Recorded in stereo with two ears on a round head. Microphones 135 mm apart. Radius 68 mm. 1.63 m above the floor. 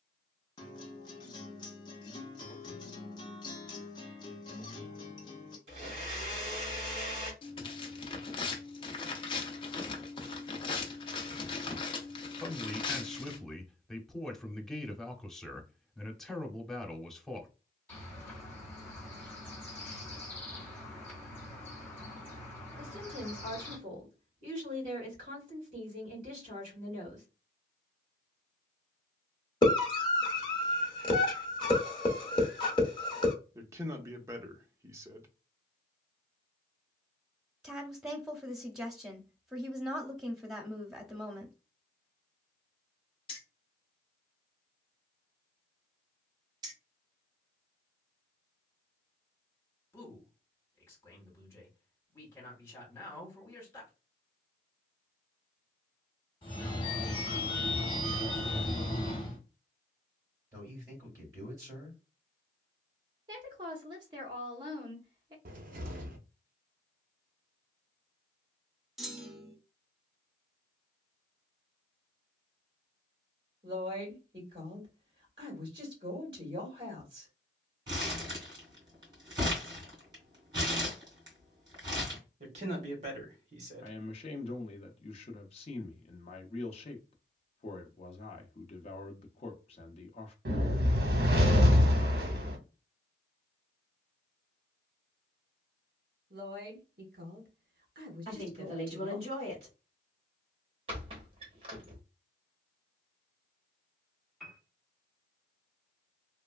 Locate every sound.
0.6 s a guitar: 30° left (ahead or behind), 0.7 m
5.7 s a blender: 50° right (ahead or behind), 1.6 m
7.4 s tearing paper: 35° left (ahead or behind), 0.6 m
12.4 s a man speaking: centre (ahead or behind), 0.7 m
17.9 s a bird: 10° left (ahead or behind), 1.7 m
22.8 s a woman speaking: 50° right (ahead or behind), 2 m
29.6 s a scream: 30° left (ahead or behind), 0.9 m
33.5 s a man speaking: 20° right (ahead or behind), 0.6 m
37.6 s a woman speaking: 5° right (ahead or behind), 0.6 m
43.3 s keys jangling: 40° left (ahead or behind), 0.9 m
46.6 s keys jangling: 30° right (ahead or behind), 0.5 m
49.9 s a man speaking: 20° left (ahead or behind), 1.3 m
56.4 s a phone ringing: 35° left (ahead or behind), 1.3 m
60.5 s a man speaking: 20° right (ahead or behind), 2 m
63.3 s a woman speaking: 30° right (ahead or behind), 1.0 m
65.5 s a cupboard door: 60° right (ahead or behind), 0.5 m
69.0 s a clunk: 5° right (ahead or behind), 0.5 m
73.6 s a woman speaking: 35° right (ahead or behind), 1.9 m
77.9 s crumpling: 30° right (ahead or behind), 2 m
82.4 s a man speaking: 50° right (ahead or behind), 1.2 m
83.8 s a man speaking: 45° left (ahead or behind), 0.6 m
90.5 s a whoosh: 75° right (ahead or behind), 0.8 m
96.3 s a woman speaking: 65° right (ahead or behind), 1.1 m
98.2 s a woman speaking: 45° right (ahead or behind), 1.9 m
100.9 s a squeak: 40° right (ahead or behind), 1.0 m
104.4 s a piano: centre (ahead or behind), 1.3 m